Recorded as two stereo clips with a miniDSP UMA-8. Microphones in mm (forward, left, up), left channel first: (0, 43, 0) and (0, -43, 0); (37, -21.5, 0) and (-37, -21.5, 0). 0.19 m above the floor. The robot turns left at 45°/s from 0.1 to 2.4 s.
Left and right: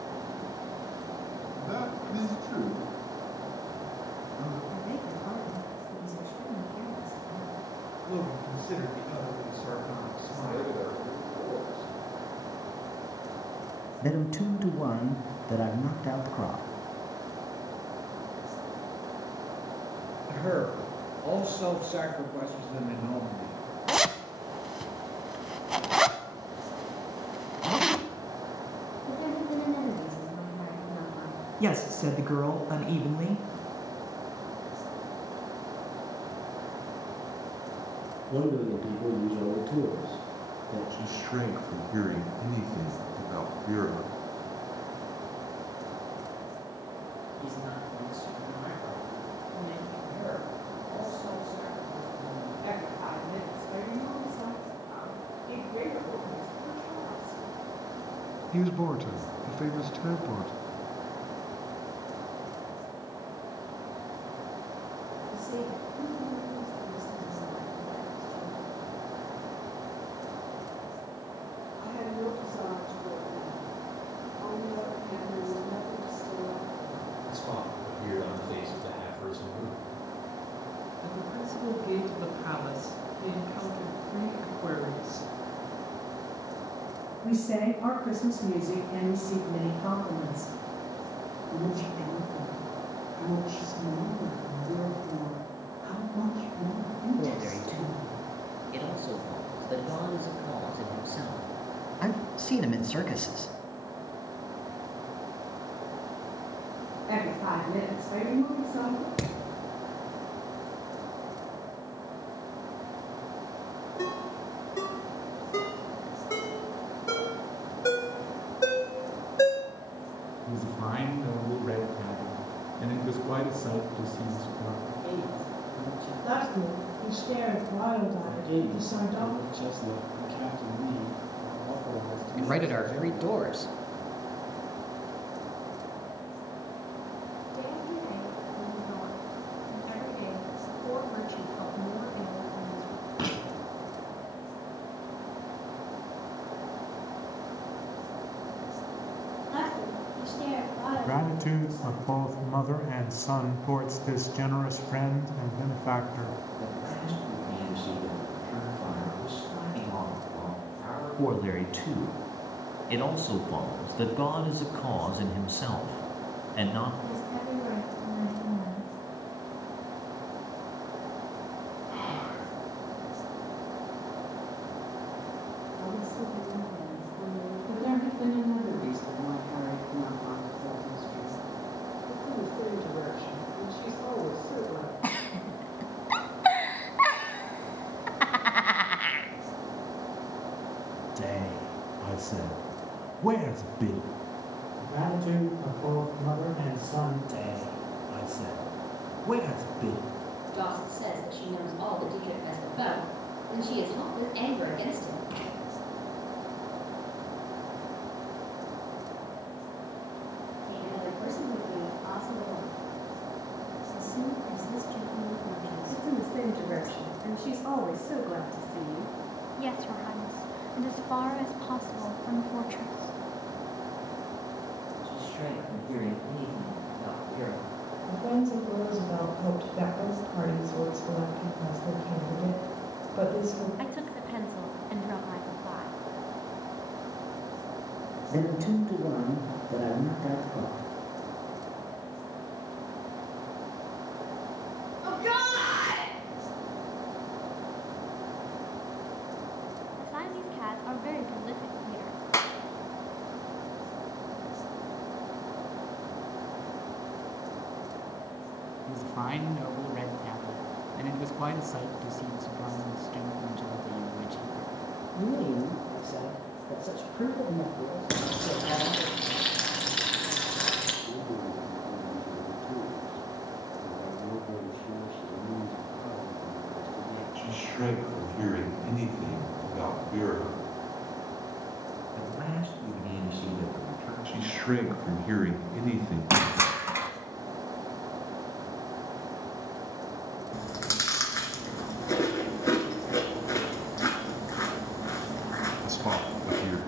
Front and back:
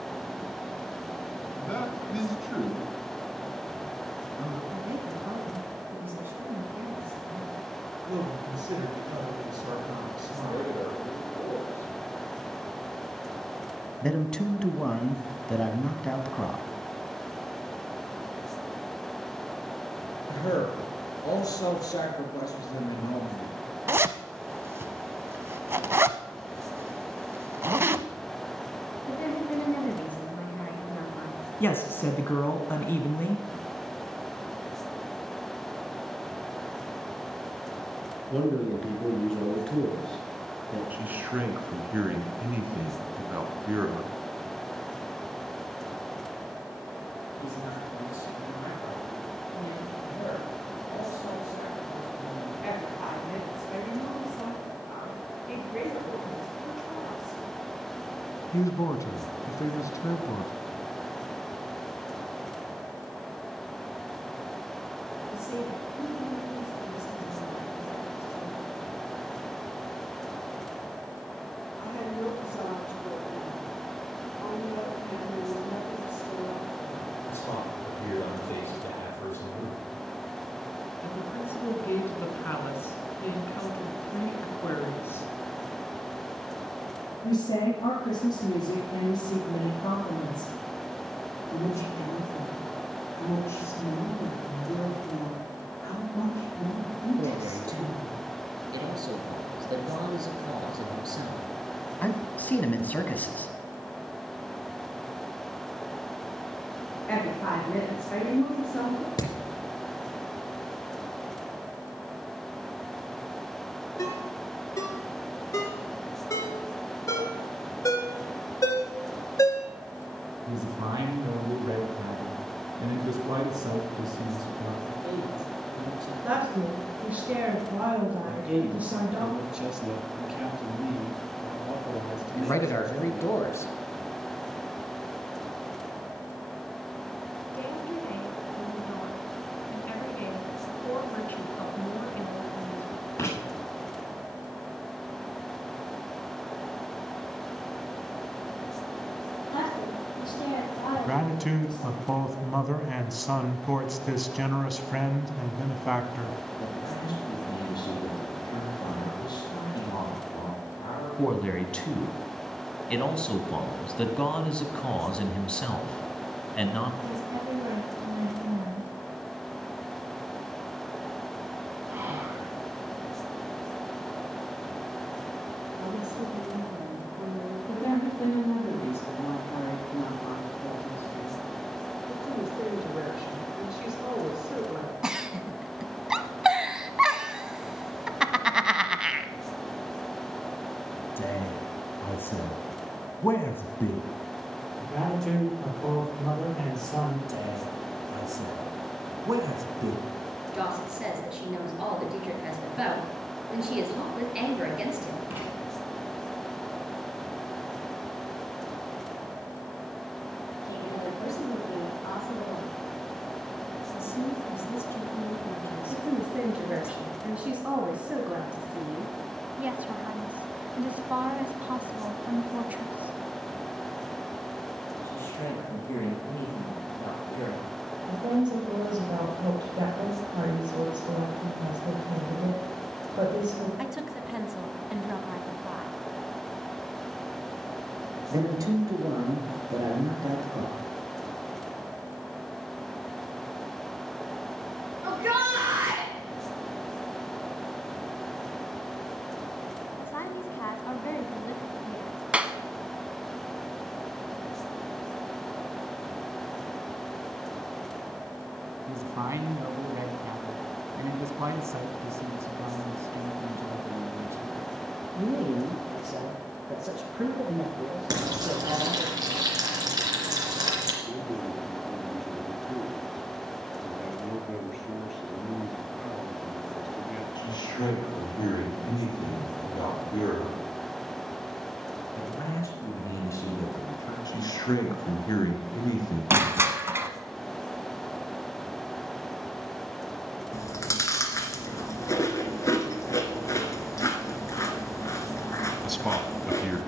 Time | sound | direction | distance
1.6 | a man speaking | 60° right | 2 m
4.7 | a woman speaking | 135° left | 1.8 m
8.1 | a man speaking | 160° left | 3.5 m
10.4 | a man speaking | 50° right | 7 m
14.0 | a man speaking | 75° left | 1.1 m
20.3 | a man speaking | 25° right | 3 m
23.9 | a zipper | 170° right | 0.7 m
29.1 | a woman speaking | 65° left | 2.5 m
31.6 | a man speaking | 45° right | 1.4 m
38.3 | a man speaking | 80° right | 3 m
40.9 | a man speaking | 120° right | 2.0 m
47.4 | a man speaking | 45° right | 6 m
50.0 | a man speaking | 65° right | 5.5 m
52.6 | a woman speaking | 90° right | 4.5 m
58.5 | a man speaking | 5° left | 1.5 m
65.3 | a woman speaking | 55° right | 3.5 m
71.8 | a woman speaking | 65° right | 6.5 m
77.3 | a man speaking | 60° right | 6.5 m
81.0 | a woman speaking | 50° right | 2.5 m
87.2 | a woman speaking | 15° left | 4 m
91.5 | a woman speaking | 55° right | 7 m
97.2 | a man speaking | 160° right | 3 m
102.0 | a man speaking | 30° left | 1.2 m
107.1 | a woman speaking | 65° right | 3 m
109.2 | hammering | straight ahead | 2.5 m
114.0 | a ringtone | 40° left | 2.5 m
120.5 | a man speaking | 170° left | 3 m
124.8 | a man speaking | 160° left | 4 m
126.2 | a woman speaking | 110° right | 3.5 m
128.2 | a man speaking | 100° right | 3 m
132.4 | a man speaking | straight ahead | 1.4 m
137.5 | a woman speaking | 60° left | 2 m
143.2 | writing | 50° right | 7.5 m
149.5 | a woman speaking | straight ahead | 6 m
150.9 | a man speaking | 90° left | 1.2 m
156.6 | a man speaking | 5° left | 5 m
161.2 | a man speaking | 60° left | 1.5 m
167.0 | a woman speaking | 135° right | 4 m
171.9 | whispering | 150° left | 1.6 m
175.8 | a woman speaking | 155° right | 4.5 m
177.7 | a woman speaking | 65° right | 6 m
182.1 | a woman speaking | 110° left | 3 m
185.0 | a giggle | 115° left | 0.8 m
191.2 | a man speaking | 5° right | 1.1 m
194.8 | a man speaking | 85° right | 5 m
197.3 | a man speaking | 165° right | 2.5 m
200.5 | a woman speaking | 100° right | 4 m
205.3 | writing | 115° right | 4.5 m
210.6 | a woman speaking | 40° right | 6.5 m
213.9 | a woman speaking | 40° left | 2 m
215.9 | a woman speaking | 120° right | 1.6 m
219.6 | a woman speaking | 145° left | 1.1 m
225.0 | a man speaking | 55° right | 6 m
228.1 | a woman speaking | 170° right | 4.5 m
233.8 | a woman speaking | 105° right | 1.2 m
238.3 | a man speaking | 145° right | 3.5 m
245.0 | a shout | 125° right | 3 m
250.0 | a woman speaking | 30° right | 1.4 m
252.3 | a clap | 115° left | 1.0 m
258.9 | a man speaking | straight behind | 1.2 m
265.1 | a man speaking | 105° left | 2.5 m
268.1 | frying | 170° left | 3.5 m
271.1 | a man speaking | 90° left | 2.5 m
277.4 | a man speaking | 5° right | 6 m
282.2 | a man speaking | 30° right | 2.5 m
284.2 | a man speaking | 15° right | 2.5 m
286.3 | crushing | 135° right | 1.1 m
290.5 | chewing | 40° left | 1.7 m
295.8 | a man speaking | 90° right | 1.5 m